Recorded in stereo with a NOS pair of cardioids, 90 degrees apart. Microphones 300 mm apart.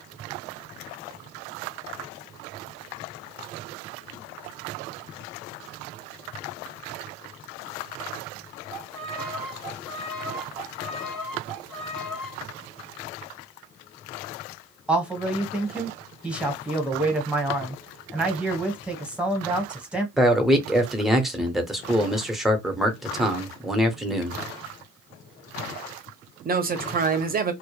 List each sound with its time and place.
8.7 s a violin: straight ahead, 0.8 m
14.9 s a man speaking: 5° right, 1.1 m
20.2 s a man speaking: straight ahead, 0.8 m
26.4 s a man speaking: 30° right, 0.8 m